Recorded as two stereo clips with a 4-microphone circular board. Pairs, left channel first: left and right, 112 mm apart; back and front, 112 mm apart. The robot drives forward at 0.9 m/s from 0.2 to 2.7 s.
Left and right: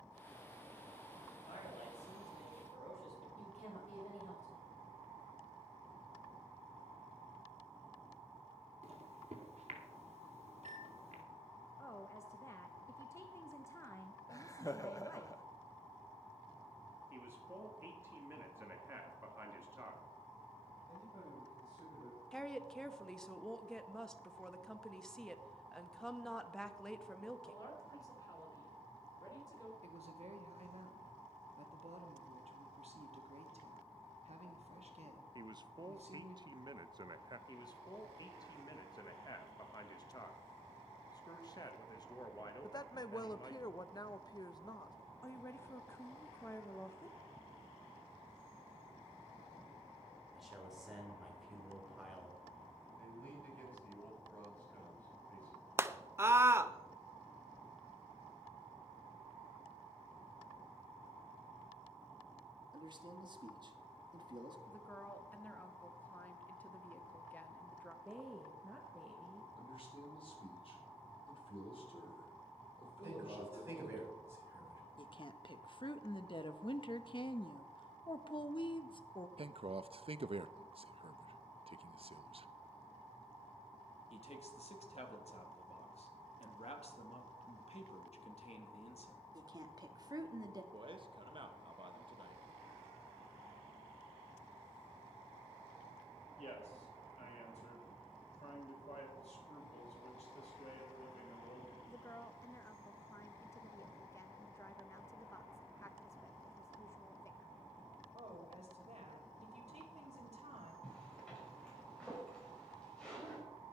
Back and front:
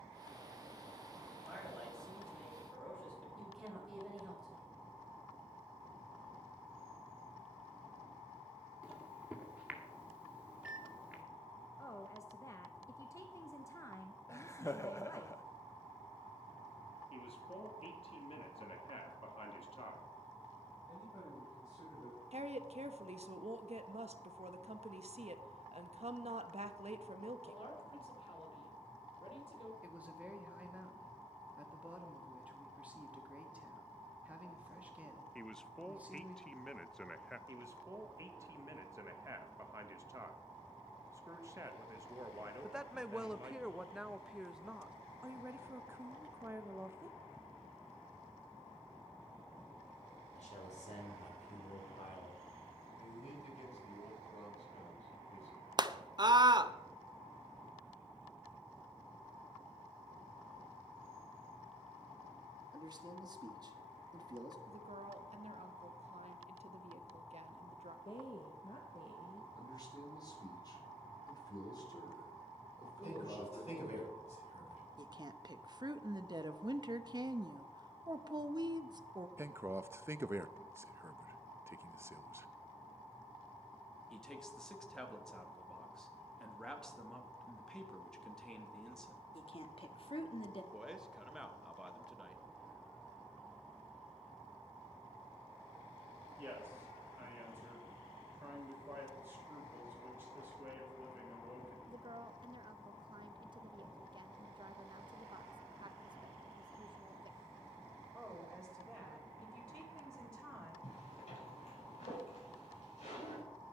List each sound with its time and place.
1.5 s a man speaking: 95° left, 6.5 m; by 3.3 s 105° left, 6.5 m
3.4 s a woman speaking: 85° left, 4 m
8.8 s a microwave: 80° right, 1.8 m
11.8 s a woman speaking: 135° left, 0.8 m
14.3 s laughter: 130° left, 0.6 m
17.1 s a man speaking: 160° right, 1.8 m
20.9 s a man speaking: 120° left, 6.5 m
22.3 s a woman speaking: 5° left, 0.9 m
27.4 s a woman speaking: 150° left, 3.5 m
29.8 s a man speaking: 75° right, 1.2 m
35.4 s a man speaking: 100° right, 0.5 m
37.5 s a man speaking: 55° left, 1.2 m
42.6 s a woman speaking: 80° left, 0.5 m
45.2 s a woman speaking: 50° left, 0.6 m
50.4 s a man speaking: straight behind, 2.5 m
53.0 s a man speaking: 165° left, 5 m
55.8 s a scream: 30° right, 0.7 m
62.7 s a man speaking: 45° right, 1.4 m
64.7 s a woman speaking: 15° left, 1.1 m
68.0 s a woman speaking: 175° right, 1.3 m
69.6 s a man speaking: 125° left, 3.5 m
73.0 s a man speaking: 160° right, 6.5 m
75.0 s a woman speaking: 50° left, 0.7 m
79.4 s a man speaking: 65° right, 0.5 m
84.1 s a man speaking: 95° left, 1.5 m
89.3 s a woman speaking: 145° right, 1.4 m
90.7 s a man speaking: 80° right, 1.2 m
96.4 s a man speaking: 70° left, 4.5 m
101.9 s a woman speaking: 30° left, 0.8 m
108.1 s a woman speaking: 100° right, 2.0 m
110.8 s a zipper: 170° left, 5 m